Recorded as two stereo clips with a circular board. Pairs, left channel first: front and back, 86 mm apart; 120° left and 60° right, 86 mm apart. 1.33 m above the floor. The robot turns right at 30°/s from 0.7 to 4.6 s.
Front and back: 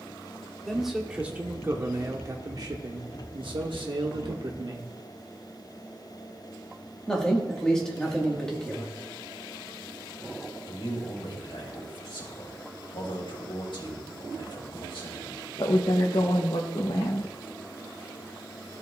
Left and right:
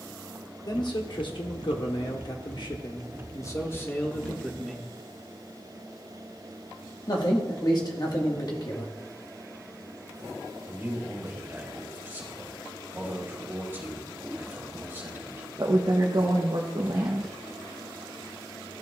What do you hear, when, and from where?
0.7 s a man speaking: 90° left, 1.1 m; by 4.9 s 155° right, 1.1 m
7.1 s a man speaking: 80° left, 1.6 m
10.7 s a man speaking: 5° left, 3 m
15.6 s a woman speaking: 20° right, 0.9 m